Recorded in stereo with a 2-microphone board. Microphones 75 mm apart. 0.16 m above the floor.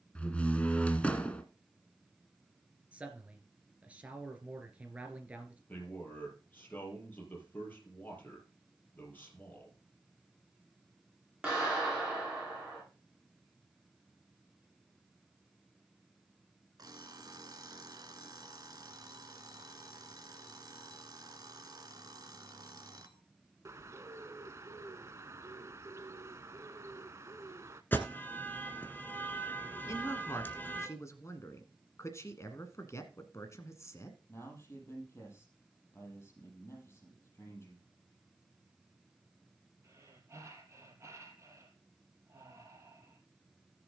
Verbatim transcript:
Suddenly, a shower of mortar came rattling down the... They were stones of the first water, though small. In her heart, she was wondering, could she ever forget what Bertram had said? Now she had been kissed by this magnificent stranger.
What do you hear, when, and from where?
0.1 s a door slam: 15° left (ahead or behind), 1.1 m
2.9 s a man speaking: 15° right (ahead or behind), 2.5 m
5.7 s a man speaking: 25° left (ahead or behind), 5 m
11.4 s a clap: 10° right (ahead or behind), 10 m
16.8 s an alarm clock: 55° right (ahead or behind), 1.2 m
23.6 s a bird: 40° right (ahead or behind), 0.7 m
27.9 s an alarm: 25° left (ahead or behind), 1.2 m
29.9 s a man speaking: 40° left (ahead or behind), 1.4 m
34.3 s a man speaking: 35° left (ahead or behind), 6 m
39.8 s breathing: 35° right (ahead or behind), 3.5 m